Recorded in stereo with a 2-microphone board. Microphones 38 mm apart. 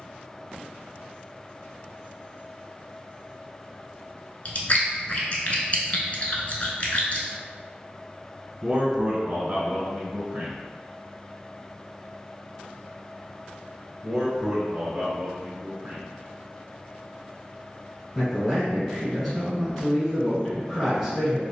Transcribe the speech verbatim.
War protocol about welcoming blueprint. War protocol about welcoming blueprint. Like the landing, she does not want to leave the boat and cries bitterly.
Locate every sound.
4.5 s chewing: 40° left (ahead or behind), 0.8 m
8.6 s a man speaking: 25° right (ahead or behind), 1.3 m
14.0 s a man speaking: 15° right (ahead or behind), 1.2 m
18.1 s a man speaking: 5° left (ahead or behind), 1.5 m